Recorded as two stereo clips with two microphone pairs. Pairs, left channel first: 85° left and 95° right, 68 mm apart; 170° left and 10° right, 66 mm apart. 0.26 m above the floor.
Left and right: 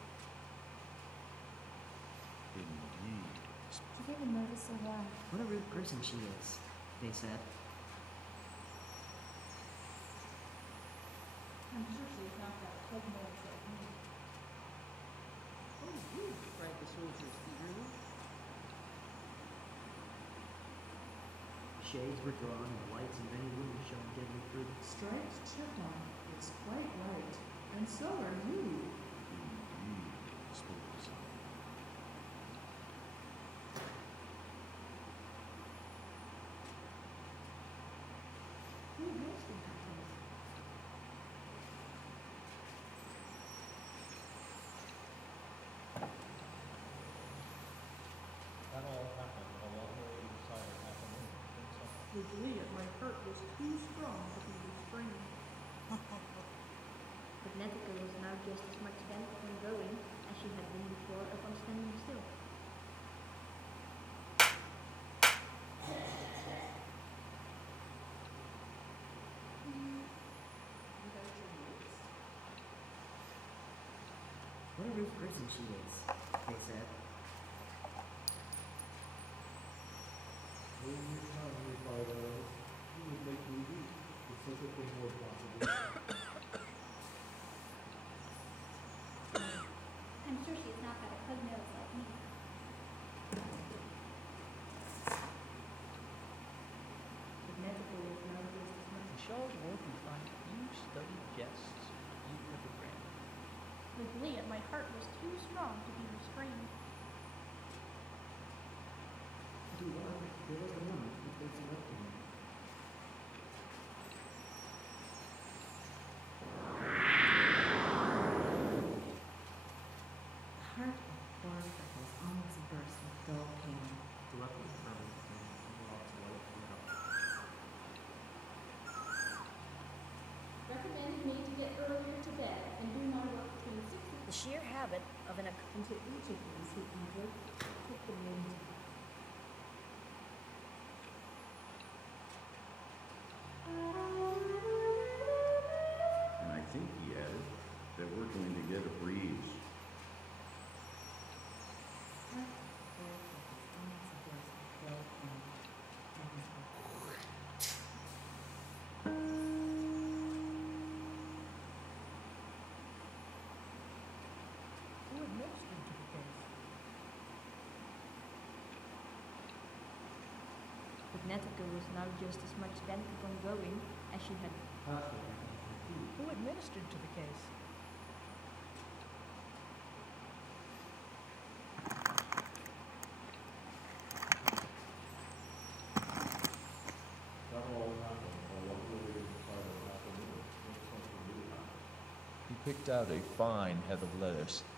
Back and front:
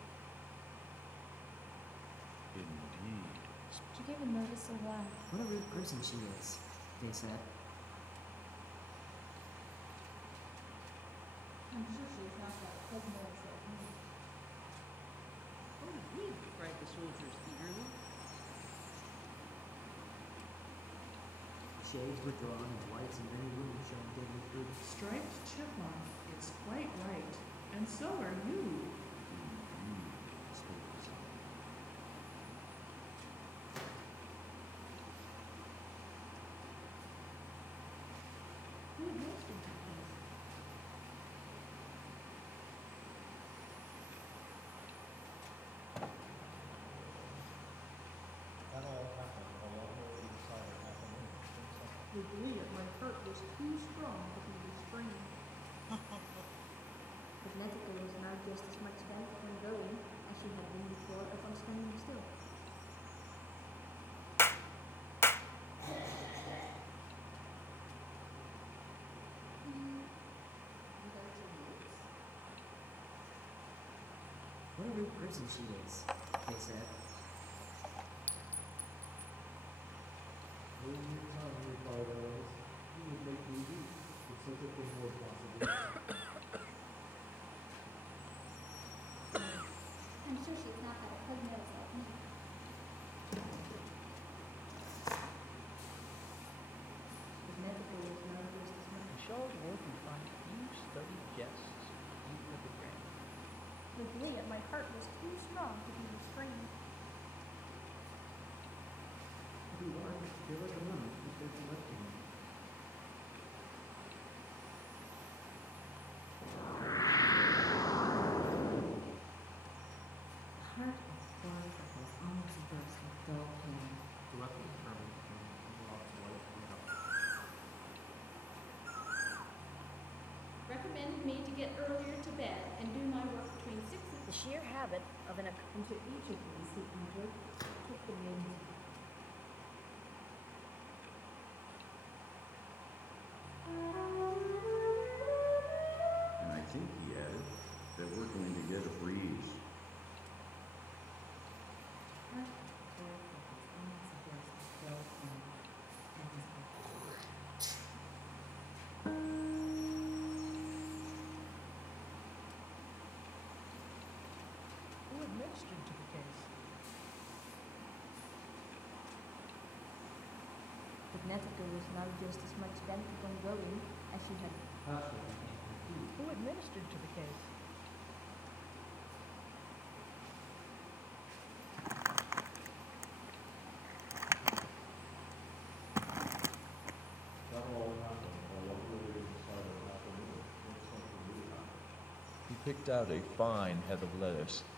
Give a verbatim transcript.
Indeed. Did you even notice her laugh? What a rude person she is, they said. I'm sure she's not that pugnacious like me. Oh, really? Cried the soldiers eagerly. Shades were drawn and lights in many rooms shone dimly through. Striped Chipmunk is quite right, and so are you. Indeed, spoke the sun. Who knows what happens? That all happened along the way inside of happening. The glee at my hurt was too strong to be restrained. But Netica was now just as much bent on going as she had been before upon standing still. What a rude person she is, they said. When you come here, Father, you would make me weep. It's such a thing more possible. I'm sure she's not that pugnacious like me. But Netica was now just as much. In Shaw's work, we find few studied jests, even of the grand. The glee at my heart was too strong to be restrained. Do I feel like a woman who's waking up to me? The heart of poor Freckles almost burst with dull pain. Luckily, Herman became lost light and health. Recommended me to get earlier to bed and do my work between six and the sheer habit of an into each of these he entered took the wind. And I think he added that we're going to get a breeze. Who administered to the case? But Netica was now just as much bent upon going as she had. Who administered to the case? That all happened while we decided to happen. He picked out a fine head of lettuce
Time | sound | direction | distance
2.5 | a man speaking | 45° right | 0.9 m
3.9 | a woman speaking | 65° left | 2.0 m
5.3 | a man speaking | 160° left | 2.5 m
11.7 | a woman speaking | 25° left | 8 m
15.8 | a woman speaking | 70° left | 3 m
21.8 | a man speaking | 165° right | 3.5 m
24.8 | a woman speaking | 110° right | 5.5 m
29.3 | a man speaking | straight ahead | 2.5 m
33.7 | a gunshot | 105° right | 8 m
39.0 | a woman speaking | 95° right | 4 m
46.0 | a sliding door | 95° left | 1.5 m
48.7 | a man speaking | 10° right | 9 m
52.1 | a woman speaking | 40° right | 3.5 m
55.9 | laughter | 65° left | 1.3 m
57.4 | a woman speaking | 165° right | 3 m
64.4 | a clap | 170° left | 0.8 m
65.8 | a cough | 145° right | 7 m
69.6 | a woman speaking | 10° right | 6 m
74.8 | a man speaking | 25° left | 4.5 m
76.1 | a running tap | 85° left | 1.0 m
78.3 | a clink | 110° left | 1.3 m
80.8 | a man speaking | 30° left | 6 m
85.6 | a cough | 15° left | 1.1 m
90.2 | a woman speaking | 25° right | 6 m
93.3 | a drawer | 145° left | 5.5 m
97.5 | a woman speaking | 40° right | 6.5 m
99.1 | a man speaking | 150° left | 1.5 m
104.0 | a woman speaking | 155° right | 1.7 m
109.7 | a man speaking | 95° left | 4.5 m
116.4 | a whoosh | 165° right | 1.1 m
120.6 | a woman speaking | 175° right | 4.5 m
124.3 | a man speaking | 105° left | 3.5 m
126.9 | a bird | 60° right | 0.9 m
130.7 | a woman speaking | 105° right | 6 m
134.3 | a woman speaking | 15° right | 1.1 m
135.7 | a woman speaking | 50° left | 7.5 m
137.5 | a gunshot | 170° left | 4 m
143.7 | a flute | 150° left | 5 m
146.4 | a man speaking | 135° left | 4 m
152.1 | a woman speaking | 40° left | 6 m
156.7 | throat clearing | 5° right | 3 m
159.1 | a guitar | 140° left | 1.6 m
165.1 | a woman speaking | 105° right | 1.6 m
171.1 | a woman speaking | 5° left | 1.9 m
174.7 | a man speaking | 115° left | 6.5 m
176.2 | a woman speaking | 20° right | 1.1 m
181.8 | crumpling | 55° right | 0.6 m
187.5 | a man speaking | 140° left | 9.5 m
192.5 | a man speaking | 150° right | 1.0 m